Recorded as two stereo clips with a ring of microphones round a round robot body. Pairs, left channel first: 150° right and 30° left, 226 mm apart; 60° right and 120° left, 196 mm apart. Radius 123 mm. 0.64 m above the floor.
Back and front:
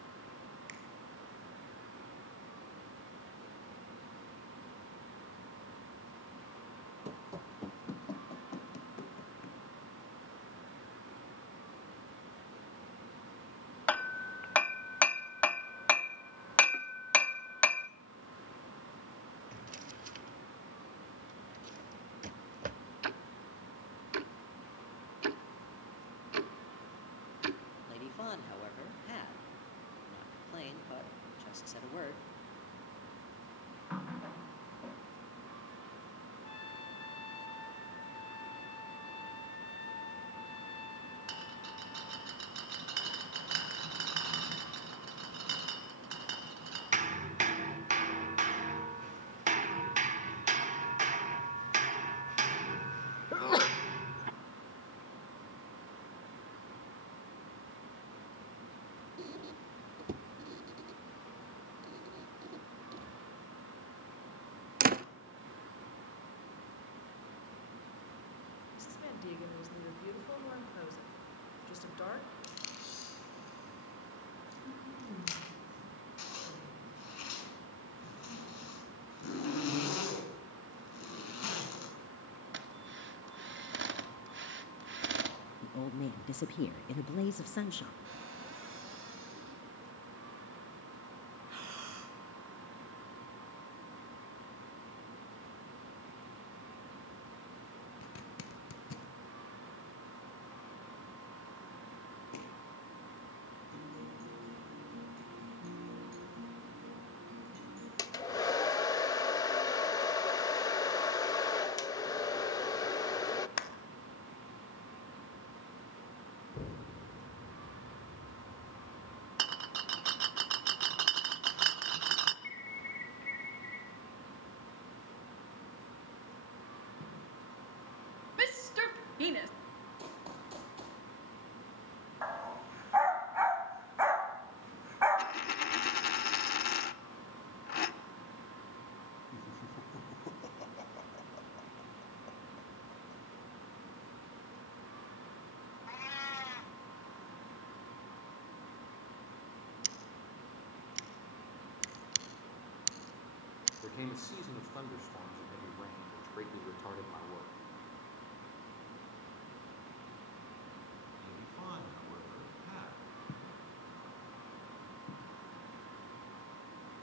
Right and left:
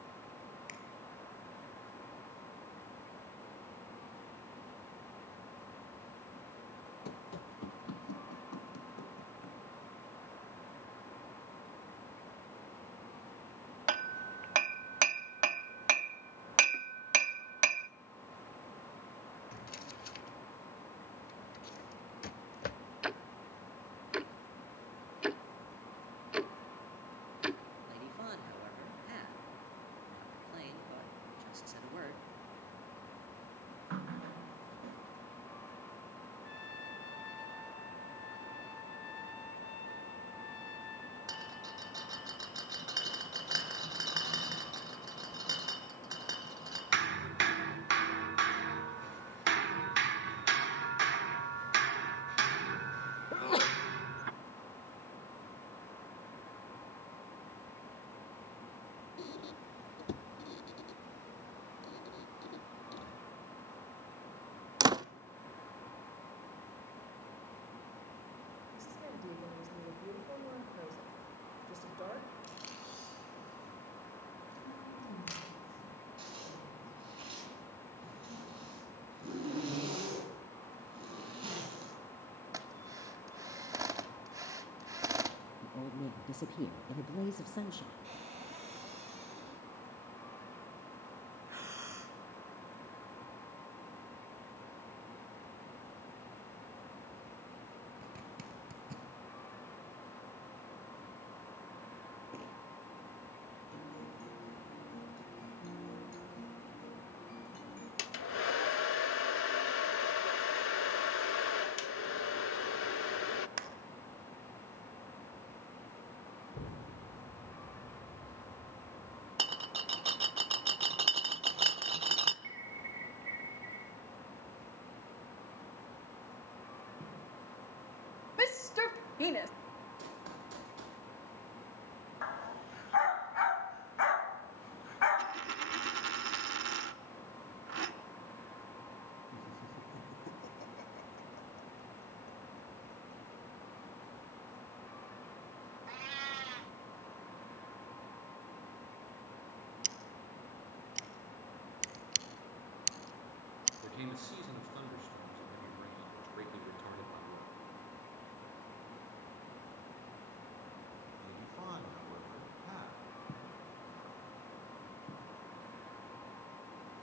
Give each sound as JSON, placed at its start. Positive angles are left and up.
{"t": 0.7, "sound": "a finger snap", "azimuth_deg": -10, "distance_m": 3.5}
{"t": 7.0, "sound": "running footsteps", "azimuth_deg": -30, "distance_m": 1.2}
{"t": 13.9, "sound": "hammering", "azimuth_deg": 130, "distance_m": 0.6}
{"t": 19.5, "sound": "a drawer", "azimuth_deg": -20, "distance_m": 0.6}
{"t": 23.0, "sound": "ticking", "azimuth_deg": 35, "distance_m": 0.7}
{"t": 27.9, "sound": "a man speaking", "azimuth_deg": 155, "distance_m": 1.9}
{"t": 33.9, "sound": "a running tap", "azimuth_deg": 115, "distance_m": 0.5}
{"t": 36.4, "sound": "a trumpet", "azimuth_deg": -85, "distance_m": 4.5}
{"t": 41.3, "sound": "a rattle", "azimuth_deg": 50, "distance_m": 3.5}
{"t": 46.9, "sound": "hammering", "azimuth_deg": 90, "distance_m": 1.0}
{"t": 53.3, "sound": "a sneeze", "azimuth_deg": -95, "distance_m": 1.1}
{"t": 59.2, "sound": "a squeak", "azimuth_deg": -25, "distance_m": 0.6}
{"t": 64.8, "sound": "a door slam", "azimuth_deg": 60, "distance_m": 0.7}
{"t": 68.7, "sound": "a woman speaking", "azimuth_deg": -165, "distance_m": 3.0}
{"t": 72.4, "sound": "tape being pulled", "azimuth_deg": -140, "distance_m": 8.5}
{"t": 74.6, "sound": "a woman speaking", "azimuth_deg": -45, "distance_m": 6.5}
{"t": 76.2, "sound": "a zipper", "azimuth_deg": -170, "distance_m": 6.5}
{"t": 82.5, "sound": "a drill", "azimuth_deg": 50, "distance_m": 2.0}
{"t": 85.6, "sound": "a woman speaking", "azimuth_deg": -125, "distance_m": 0.8}
{"t": 88.0, "sound": "a cupboard door", "azimuth_deg": 65, "distance_m": 6.0}
{"t": 91.5, "sound": "breathing", "azimuth_deg": 45, "distance_m": 4.5}
{"t": 98.0, "sound": "a zipper", "azimuth_deg": 175, "distance_m": 2.5}
{"t": 102.3, "sound": "footsteps", "azimuth_deg": -160, "distance_m": 3.0}
{"t": 103.7, "sound": "a guitar", "azimuth_deg": -10, "distance_m": 9.5}
{"t": 108.0, "sound": "a hair dryer", "azimuth_deg": -75, "distance_m": 1.0}
{"t": 113.6, "sound": "a clap", "azimuth_deg": 165, "distance_m": 1.7}
{"t": 116.5, "sound": "an explosion", "azimuth_deg": -95, "distance_m": 1.9}
{"t": 119.4, "sound": "a rattle", "azimuth_deg": 60, "distance_m": 0.9}
{"t": 122.4, "sound": "an alarm", "azimuth_deg": 130, "distance_m": 7.5}
{"t": 127.0, "sound": "footsteps", "azimuth_deg": 45, "distance_m": 8.0}
{"t": 128.4, "sound": "a shout", "azimuth_deg": 15, "distance_m": 1.3}
{"t": 130.0, "sound": "running footsteps", "azimuth_deg": 95, "distance_m": 4.5}
{"t": 132.2, "sound": "a dog barking", "azimuth_deg": -50, "distance_m": 2.0}
{"t": 135.2, "sound": "a dropped coin", "azimuth_deg": 160, "distance_m": 0.9}
{"t": 139.3, "sound": "laughter", "azimuth_deg": -95, "distance_m": 2.0}
{"t": 145.9, "sound": "a cat meowing", "azimuth_deg": 130, "distance_m": 0.6}
{"t": 149.8, "sound": "scissors", "azimuth_deg": 70, "distance_m": 0.8}
{"t": 153.8, "sound": "a man speaking", "azimuth_deg": 135, "distance_m": 2.5}
{"t": 161.2, "sound": "a man speaking", "azimuth_deg": 50, "distance_m": 6.5}
{"t": 163.3, "sound": "footsteps", "azimuth_deg": -110, "distance_m": 2.0}